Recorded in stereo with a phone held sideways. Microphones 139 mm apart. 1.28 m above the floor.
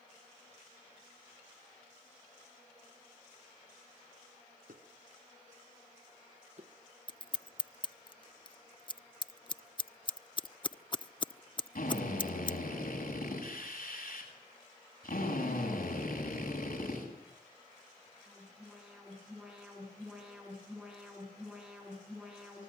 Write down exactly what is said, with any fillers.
Wow.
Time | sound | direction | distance
4.7 | footsteps | 65° right (ahead or behind) | 4 m
7.1 | scissors | 35° left (ahead or behind) | 0.9 m
11.8 | a drill | 80° left | 9 m
18.3 | an alarm | 5° right (ahead or behind) | 9 m